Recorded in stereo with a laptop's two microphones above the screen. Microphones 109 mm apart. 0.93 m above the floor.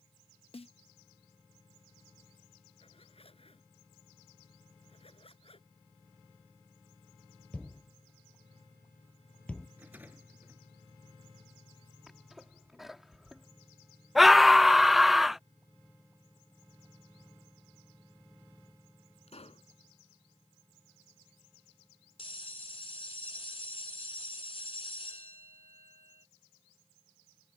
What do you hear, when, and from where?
0.5 s a snare drum: 60° left (ahead or behind)
2.8 s a zipper: 60° left (ahead or behind)
7.5 s a thud: 10° left (ahead or behind)
9.8 s a rattle: 15° right (ahead or behind)
12.1 s a sneeze: 5° right (ahead or behind)
14.2 s a scream: centre (ahead or behind)
19.3 s a pop: 70° left (ahead or behind)
22.2 s a bell: 60° left (ahead or behind)